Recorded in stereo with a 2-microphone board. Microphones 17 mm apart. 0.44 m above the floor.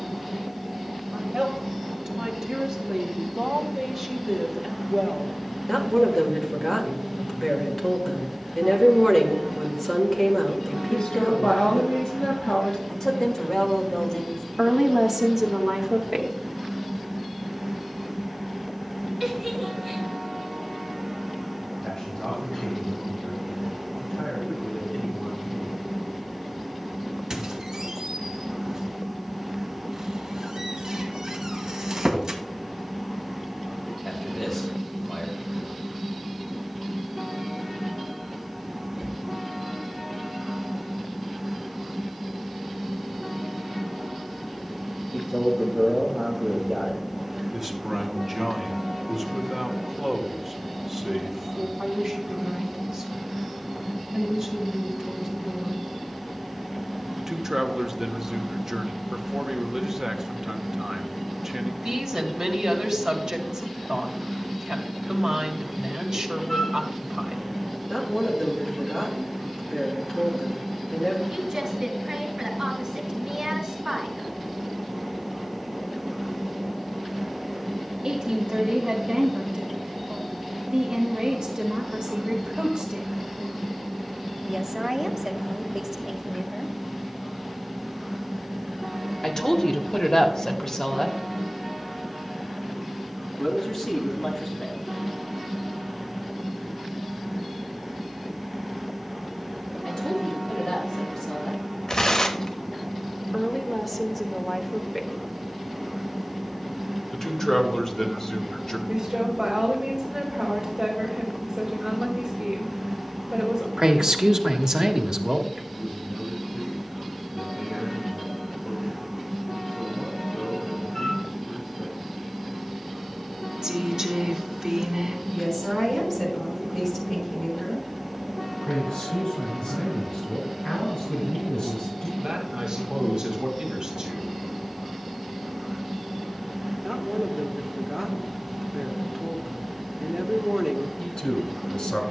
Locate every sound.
1.1 s a woman speaking: 55° right (ahead or behind), 2 m; by 5.4 s 15° left (ahead or behind), 1.6 m
5.7 s a woman speaking: 10° left (ahead or behind), 1.6 m
10.9 s a woman speaking: 60° left (ahead or behind), 5 m
12.9 s a woman speaking: 20° left (ahead or behind), 2 m
14.6 s a woman speaking: 10° right (ahead or behind), 0.8 m
19.2 s a giggle: 15° right (ahead or behind), 3.5 m
21.8 s a man speaking: 40° left (ahead or behind), 2 m
27.3 s a squeak: 50° right (ahead or behind), 1.5 m
34.0 s a man speaking: 5° right (ahead or behind), 2.5 m
39.0 s a cupboard door: 35° right (ahead or behind), 4 m
45.1 s a man speaking: 15° right (ahead or behind), 5 m
47.5 s a man speaking: 15° right (ahead or behind), 1.4 m
51.8 s a woman speaking: 35° right (ahead or behind), 3 m
57.2 s a man speaking: 30° right (ahead or behind), 0.9 m
61.8 s a woman speaking: 45° right (ahead or behind), 2 m
66.5 s a flute: 10° left (ahead or behind), 4.5 m
67.9 s a woman speaking: 20° left (ahead or behind), 3 m
71.3 s a woman speaking: 50° right (ahead or behind), 3.5 m
78.0 s a woman speaking: 55° right (ahead or behind), 1.3 m
84.4 s a woman speaking: 25° right (ahead or behind), 1.2 m
89.2 s a woman speaking: 35° left (ahead or behind), 1.5 m
93.4 s a man speaking: 15° left (ahead or behind), 3.5 m
99.8 s a woman speaking: 20° left (ahead or behind), 5.5 m
101.9 s tearing paper: 35° left (ahead or behind), 0.9 m
103.3 s a woman speaking: centre (ahead or behind), 1.3 m
107.1 s a man speaking: 30° left (ahead or behind), 1.9 m
108.9 s a woman speaking: 50° right (ahead or behind), 2.5 m
113.8 s a man speaking: 40° right (ahead or behind), 1.1 m
115.7 s a man speaking: 40° left (ahead or behind), 5.5 m
120.9 s a flute: 25° left (ahead or behind), 4.5 m
123.6 s a woman speaking: 45° right (ahead or behind), 1.9 m
125.3 s a woman speaking: centre (ahead or behind), 5.5 m
128.6 s a man speaking: 60° left (ahead or behind), 3 m
132.2 s a man speaking: 60° right (ahead or behind), 1.9 m
136.8 s a woman speaking: 20° right (ahead or behind), 0.9 m
141.0 s a man speaking: 60° left (ahead or behind), 2.5 m